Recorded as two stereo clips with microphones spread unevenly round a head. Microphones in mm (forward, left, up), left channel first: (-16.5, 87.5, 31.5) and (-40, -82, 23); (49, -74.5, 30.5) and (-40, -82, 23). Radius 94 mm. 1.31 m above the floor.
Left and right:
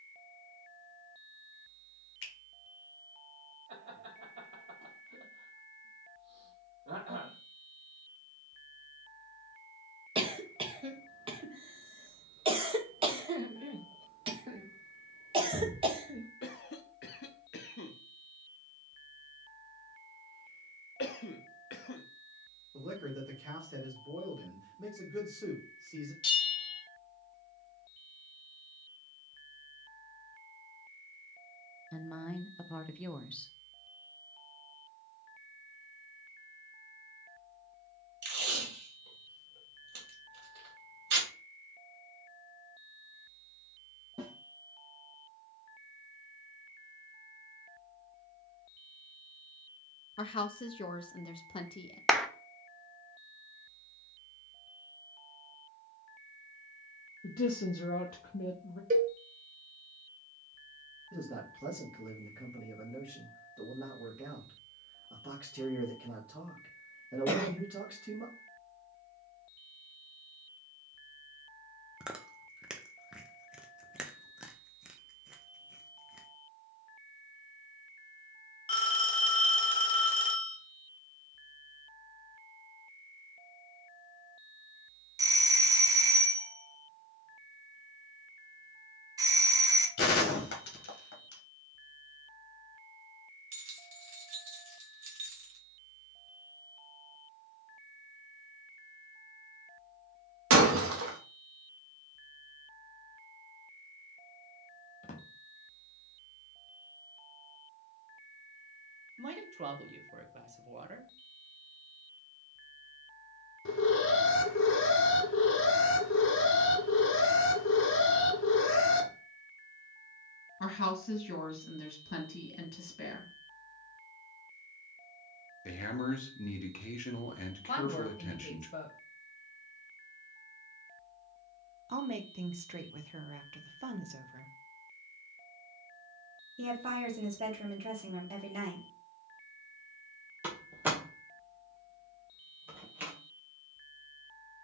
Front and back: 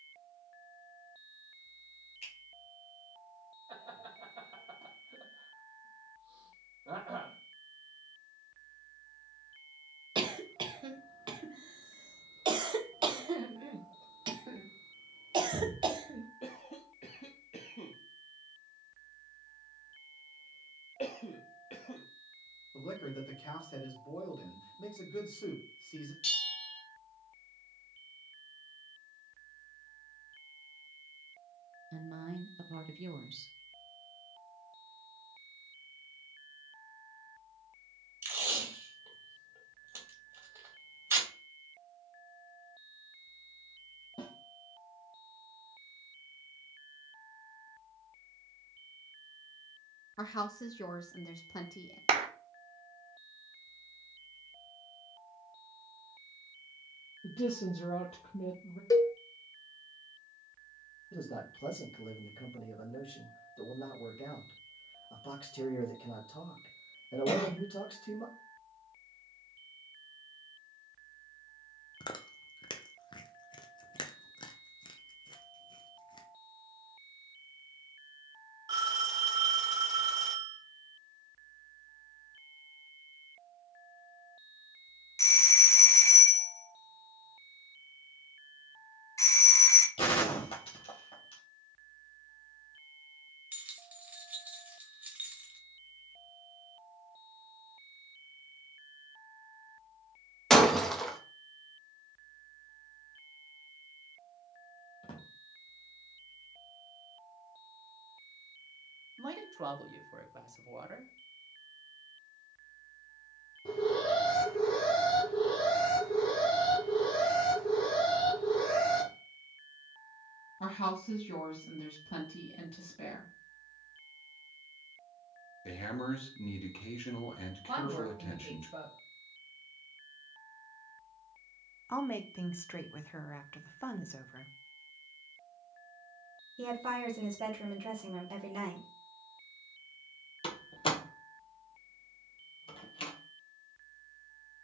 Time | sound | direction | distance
2.2 | a finger snap | 50° left | 1.0 m
3.7 | laughter | 140° right | 1.5 m
10.2 | a cough | 155° right | 1.0 m
16.4 | a cough | 45° left | 0.6 m
22.7 | a man speaking | 25° right | 1.8 m
26.2 | a bell | 20° left | 0.7 m
31.9 | a woman speaking | 165° left | 0.6 m
38.2 | tape being pulled | 115° right | 1.9 m
44.2 | a snare drum | 30° right | 1.3 m
50.2 | a woman speaking | 35° left | 0.5 m
52.1 | a clap | 170° left | 0.6 m
57.2 | a woman speaking | 35° left | 0.5 m
58.9 | a cowbell | 45° right | 0.6 m
61.1 | a man speaking | 15° right | 1.4 m
67.3 | a cough | straight ahead | 1.1 m
72.0 | chewing | 15° right | 0.5 m
78.7 | a phone ringing | 125° left | 0.8 m
85.2 | a doorbell | 45° right | 0.6 m
90.0 | a gunshot | 50° left | 1.2 m
93.5 | keys jangling | 100° right | 1.6 m
100.5 | breaking glass | 80° right | 1.0 m
105.0 | a drawer | 35° left | 0.6 m
109.2 | a man speaking | 140° right | 0.9 m
113.7 | an alarm | 60° left | 0.8 m
120.6 | a woman speaking | 40° left | 1.4 m
125.7 | a man speaking | 30° left | 0.8 m
127.7 | a woman speaking | 130° left | 1.0 m
131.9 | a woman speaking | 60° right | 0.6 m
136.6 | a woman speaking | 150° right | 1.3 m
140.4 | a door slam | 15° right | 0.9 m